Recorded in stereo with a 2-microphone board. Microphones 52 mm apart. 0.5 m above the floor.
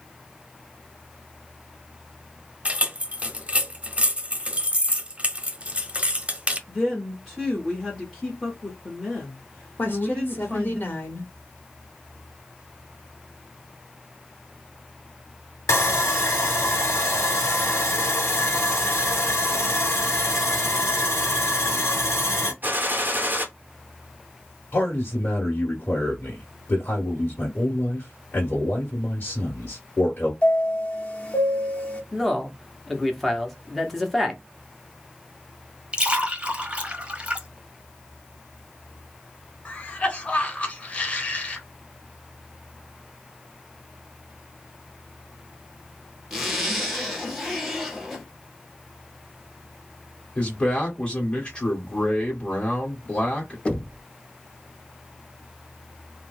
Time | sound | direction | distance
2.6 | keys jangling | 25° right (ahead or behind) | 0.6 m
6.7 | a woman speaking | centre (ahead or behind) | 1.0 m
9.8 | a woman speaking | 45° left (ahead or behind) | 1.2 m
15.7 | sawing | 70° left (ahead or behind) | 1.2 m
22.6 | a gunshot | 40° right (ahead or behind) | 0.8 m
24.7 | a man speaking | 40° left (ahead or behind) | 1.3 m
30.4 | a chime | 25° left (ahead or behind) | 0.9 m
32.1 | a man speaking | 5° left (ahead or behind) | 0.8 m
35.9 | a splash | 25° right (ahead or behind) | 0.7 m
39.6 | a cough | 30° left (ahead or behind) | 1.7 m
46.3 | a zipper | 10° right (ahead or behind) | 1.5 m
50.4 | a man speaking | 20° left (ahead or behind) | 1.4 m
53.6 | knocking | 20° left (ahead or behind) | 0.7 m